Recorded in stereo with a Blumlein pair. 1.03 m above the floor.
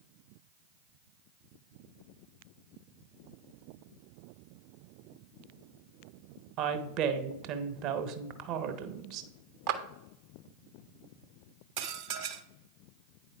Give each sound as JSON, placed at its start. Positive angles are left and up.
{"t": 6.6, "sound": "a woman speaking", "azimuth_deg": -40, "distance_m": 0.9}
{"t": 9.7, "sound": "a clap", "azimuth_deg": -45, "distance_m": 0.8}
{"t": 11.8, "sound": "dishes clattering", "azimuth_deg": -50, "distance_m": 0.8}